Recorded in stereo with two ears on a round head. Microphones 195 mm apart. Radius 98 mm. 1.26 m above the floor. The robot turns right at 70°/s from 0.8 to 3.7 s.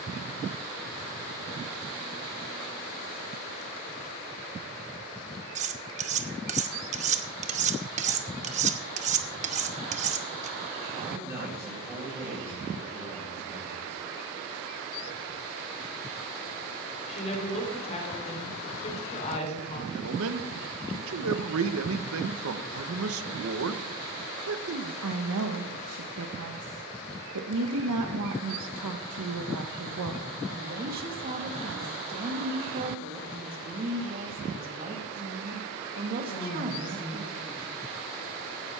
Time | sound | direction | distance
5.5 | cutlery clinking | 35° right (ahead or behind) | 1.0 m
10.9 | a man speaking | 15° right (ahead or behind) | 6 m
17.1 | a woman speaking | 30° left (ahead or behind) | 3.5 m
19.9 | a man speaking | 70° right (ahead or behind) | 0.9 m
25.0 | a woman speaking | 85° right | 1.3 m
30.5 | a woman speaking | 45° right (ahead or behind) | 2 m
36.2 | a woman speaking | 35° left (ahead or behind) | 7 m